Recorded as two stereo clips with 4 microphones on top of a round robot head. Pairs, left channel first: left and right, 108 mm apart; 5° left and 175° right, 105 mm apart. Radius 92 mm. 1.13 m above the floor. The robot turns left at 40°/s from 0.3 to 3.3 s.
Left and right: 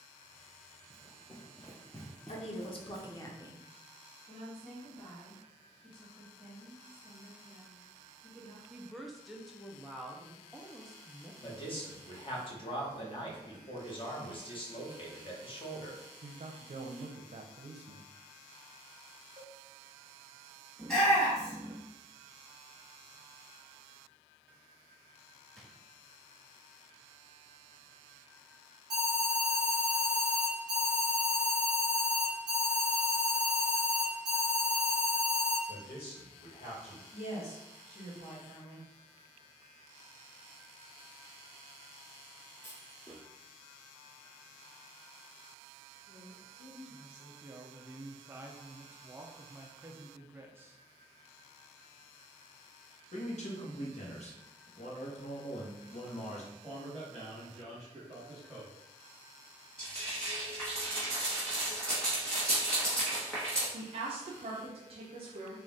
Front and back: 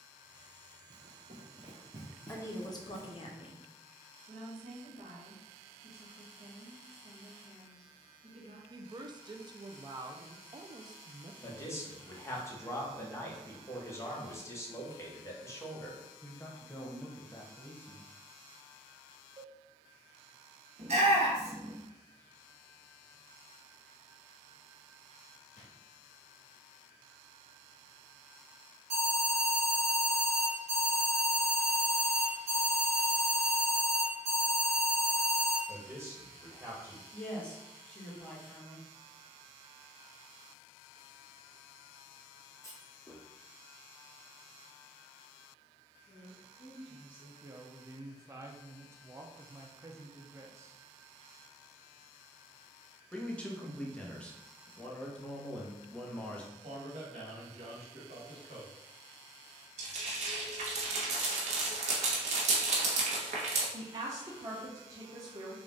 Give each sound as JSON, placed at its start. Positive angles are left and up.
{"t": 0.9, "sound": "running footsteps", "azimuth_deg": -165, "distance_m": 1.8}
{"t": 2.3, "sound": "a woman speaking", "azimuth_deg": 70, "distance_m": 0.9}
{"t": 4.3, "sound": "a woman speaking", "azimuth_deg": 175, "distance_m": 1.7}
{"t": 8.7, "sound": "a woman speaking", "azimuth_deg": 180, "distance_m": 0.5}
{"t": 11.4, "sound": "a man speaking", "azimuth_deg": 65, "distance_m": 1.3}
{"t": 16.2, "sound": "a man speaking", "azimuth_deg": -75, "distance_m": 0.7}
{"t": 19.4, "sound": "a cowbell", "azimuth_deg": -140, "distance_m": 0.6}
{"t": 20.8, "sound": "a shout", "azimuth_deg": 175, "distance_m": 1.3}
{"t": 25.6, "sound": "a drawer", "azimuth_deg": 5, "distance_m": 0.8}
{"t": 28.9, "sound": "an alarm", "azimuth_deg": -150, "distance_m": 1.3}
{"t": 35.7, "sound": "a man speaking", "azimuth_deg": 110, "distance_m": 1.3}
{"t": 37.1, "sound": "a woman speaking", "azimuth_deg": 75, "distance_m": 2.0}
{"t": 42.6, "sound": "a clunk", "azimuth_deg": 35, "distance_m": 0.7}
{"t": 46.1, "sound": "a woman speaking", "azimuth_deg": 45, "distance_m": 1.6}
{"t": 47.4, "sound": "a woman speaking", "azimuth_deg": -140, "distance_m": 0.6}
{"t": 53.1, "sound": "a man speaking", "azimuth_deg": 80, "distance_m": 1.1}
{"t": 56.5, "sound": "a man speaking", "azimuth_deg": 180, "distance_m": 1.4}
{"t": 59.8, "sound": "frying", "azimuth_deg": 175, "distance_m": 0.9}
{"t": 63.7, "sound": "a woman speaking", "azimuth_deg": -115, "distance_m": 0.6}